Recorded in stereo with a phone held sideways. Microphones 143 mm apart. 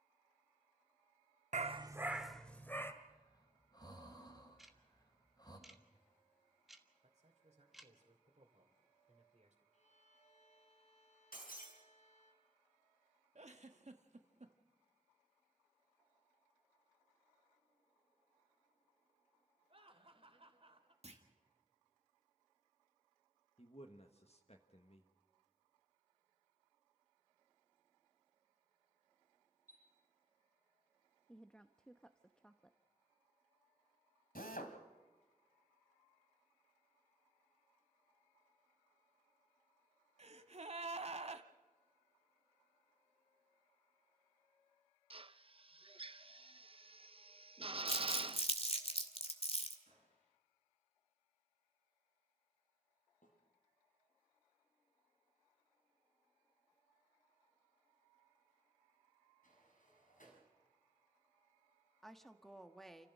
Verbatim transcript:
But such was not the case with Popopo in a few years. He would not suspect in me. He had drunk two cups of chocolate. I shall go away.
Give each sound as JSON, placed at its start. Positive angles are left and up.
{"t": 1.5, "sound": "a dog barking", "side_deg": -55, "distance_m": 0.9}
{"t": 3.1, "sound": "breathing", "side_deg": 30, "distance_m": 3.5}
{"t": 4.6, "sound": "ticking", "side_deg": 0, "distance_m": 1.4}
{"t": 7.0, "sound": "a man speaking", "side_deg": -50, "distance_m": 2.5}
{"t": 9.7, "sound": "a violin", "side_deg": 55, "distance_m": 4.5}
{"t": 11.3, "sound": "breaking glass", "side_deg": 80, "distance_m": 7.0}
{"t": 13.3, "sound": "a giggle", "side_deg": -50, "distance_m": 1.3}
{"t": 19.7, "sound": "laughter", "side_deg": -40, "distance_m": 3.0}
{"t": 21.0, "sound": "a clunk", "side_deg": -50, "distance_m": 1.7}
{"t": 23.6, "sound": "a man speaking", "side_deg": 45, "distance_m": 1.3}
{"t": 29.7, "sound": "a chime", "side_deg": 75, "distance_m": 8.0}
{"t": 31.3, "sound": "a woman speaking", "side_deg": 5, "distance_m": 0.7}
{"t": 34.4, "sound": "a drill", "side_deg": 80, "distance_m": 2.5}
{"t": 40.2, "sound": "a gasp", "side_deg": -50, "distance_m": 1.0}
{"t": 45.1, "sound": "a drill", "side_deg": -40, "distance_m": 0.6}
{"t": 47.9, "sound": "crumpling", "side_deg": 45, "distance_m": 2.0}
{"t": 49.9, "sound": "a gunshot", "side_deg": -45, "distance_m": 6.0}
{"t": 53.2, "sound": "a snare drum", "side_deg": 65, "distance_m": 8.0}
{"t": 59.4, "sound": "a sliding door", "side_deg": 65, "distance_m": 7.0}
{"t": 62.0, "sound": "a woman speaking", "side_deg": 0, "distance_m": 1.4}